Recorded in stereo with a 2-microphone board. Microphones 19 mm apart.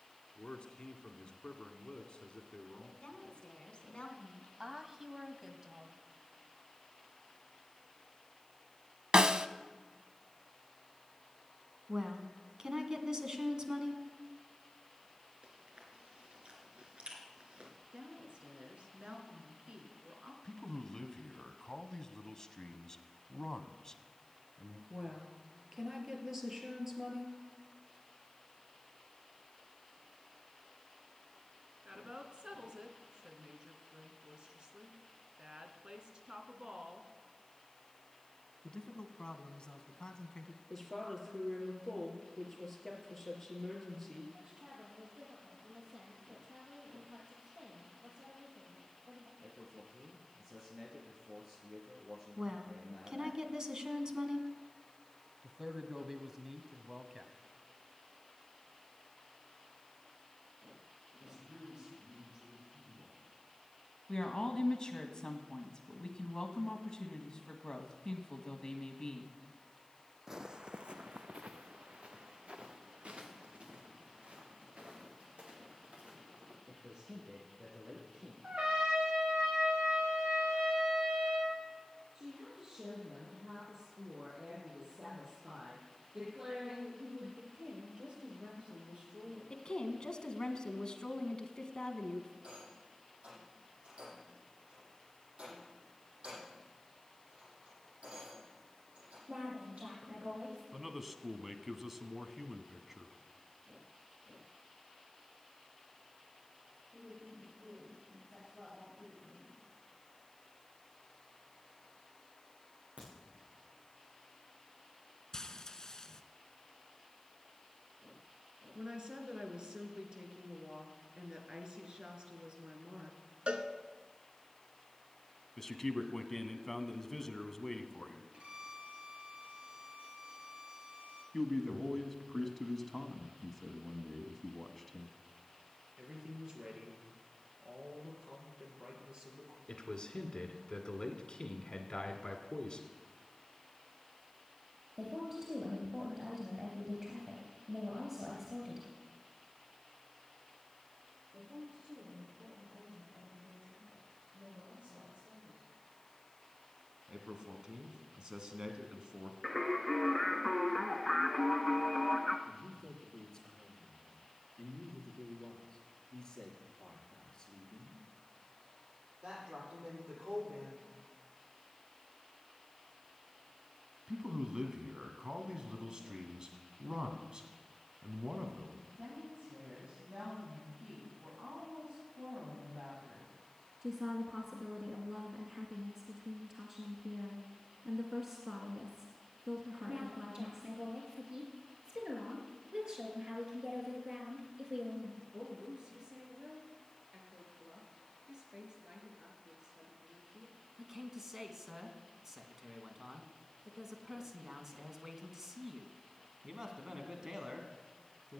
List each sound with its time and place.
0.3 s a man speaking: 55° left (ahead or behind), 1.9 m
3.0 s a woman speaking: 55° left (ahead or behind), 2.5 m
4.6 s a woman speaking: 20° right (ahead or behind), 1.5 m
9.1 s a snare drum: 40° right (ahead or behind), 0.7 m
11.9 s a woman speaking: 35° right (ahead or behind), 2 m
15.4 s chewing: 60° right (ahead or behind), 3.5 m
17.9 s a woman speaking: 60° right (ahead or behind), 3 m
20.4 s a man speaking: 25° left (ahead or behind), 1.3 m
24.9 s a woman speaking: 25° right (ahead or behind), 3.5 m
31.9 s a woman speaking: 50° right (ahead or behind), 2 m
38.6 s a man speaking: 40° left (ahead or behind), 1.6 m
40.7 s a woman speaking: centre (ahead or behind), 4.5 m
44.3 s a woman speaking: 50° right (ahead or behind), 7 m
49.4 s a man speaking: 25° right (ahead or behind), 3.5 m
52.4 s a woman speaking: 40° right (ahead or behind), 1.8 m
55.4 s a man speaking: 15° right (ahead or behind), 1.2 m
61.1 s a man speaking: 55° right (ahead or behind), 8 m
64.1 s a woman speaking: 35° left (ahead or behind), 1.5 m
70.3 s footsteps: 30° right (ahead or behind), 0.6 m; by 76.6 s 85° right, 6 m
76.7 s a man speaking: 40° right (ahead or behind), 3.5 m
78.4 s a trumpet: 70° right (ahead or behind), 4 m
82.2 s a woman speaking: 25° right (ahead or behind), 7.5 m
87.4 s a woman speaking: 55° right (ahead or behind), 5.5 m
89.5 s a woman speaking: 40° left (ahead or behind), 1.8 m
92.4 s a rattle: 75° right (ahead or behind), 7 m
99.3 s a woman speaking: 75° right (ahead or behind), 10 m
100.7 s a man speaking: 15° right (ahead or behind), 1.4 m
106.9 s a woman speaking: 35° right (ahead or behind), 8.5 m
113.0 s a crack: 75° right (ahead or behind), 7 m
115.3 s frying: 35° left (ahead or behind), 0.9 m
118.8 s a woman speaking: 45° right (ahead or behind), 3 m
123.5 s a cowbell: 65° right (ahead or behind), 1.4 m
125.6 s a man speaking: 10° left (ahead or behind), 1.4 m
128.3 s a violin: 75° right (ahead or behind), 3 m
131.3 s a man speaking: 15° left (ahead or behind), 1.6 m
136.0 s a man speaking: 45° right (ahead or behind), 4.5 m
139.7 s a man speaking: 45° left (ahead or behind), 1.7 m
145.0 s a woman speaking: 10° right (ahead or behind), 3.5 m
151.3 s a woman speaking: 65° right (ahead or behind), 7.5 m
157.1 s a man speaking: 45° right (ahead or behind), 2.5 m
159.4 s singing: 5° left (ahead or behind), 1.5 m
162.4 s a man speaking: 25° left (ahead or behind), 4 m
169.2 s a man speaking: 75° right (ahead or behind), 8 m
174.1 s a man speaking: 40° right (ahead or behind), 1.6 m
179.0 s a woman speaking: 80° right, 10 m
183.8 s a woman speaking: 15° right (ahead or behind), 2 m
189.9 s a woman speaking: 40° right (ahead or behind), 5 m
195.2 s a woman speaking: 40° right (ahead or behind), 4.5 m
200.8 s a man speaking: 15° right (ahead or behind), 2 m
206.4 s a man speaking: 35° right (ahead or behind), 1.8 m